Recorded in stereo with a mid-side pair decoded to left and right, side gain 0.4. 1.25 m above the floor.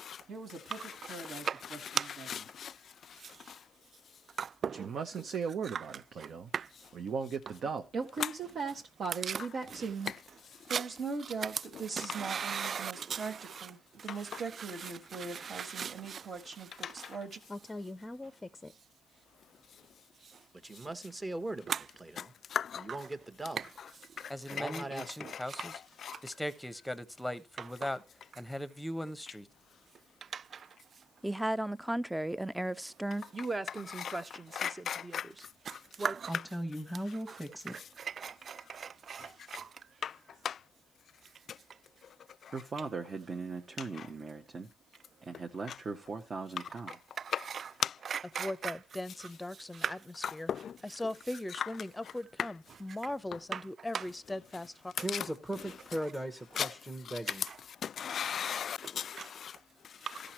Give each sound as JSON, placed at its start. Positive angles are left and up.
{"t": 0.3, "sound": "a man speaking", "azimuth_deg": -65, "distance_m": 2.5}
{"t": 4.6, "sound": "a man speaking", "azimuth_deg": -65, "distance_m": 0.8}
{"t": 7.9, "sound": "a woman speaking", "azimuth_deg": -60, "distance_m": 1.2}
{"t": 10.7, "sound": "a woman speaking", "azimuth_deg": -45, "distance_m": 1.9}
{"t": 17.5, "sound": "a woman speaking", "azimuth_deg": 10, "distance_m": 0.7}
{"t": 20.5, "sound": "a man speaking", "azimuth_deg": -25, "distance_m": 1.2}
{"t": 24.3, "sound": "a man speaking", "azimuth_deg": 0, "distance_m": 1.0}
{"t": 31.2, "sound": "a woman speaking", "azimuth_deg": -10, "distance_m": 0.5}
{"t": 33.3, "sound": "a woman speaking", "azimuth_deg": -30, "distance_m": 0.9}
{"t": 36.3, "sound": "a woman speaking", "azimuth_deg": -10, "distance_m": 1.4}
{"t": 42.5, "sound": "a man speaking", "azimuth_deg": -45, "distance_m": 1.1}
{"t": 48.2, "sound": "a woman speaking", "azimuth_deg": 10, "distance_m": 0.8}
{"t": 55.0, "sound": "a man speaking", "azimuth_deg": -20, "distance_m": 1.2}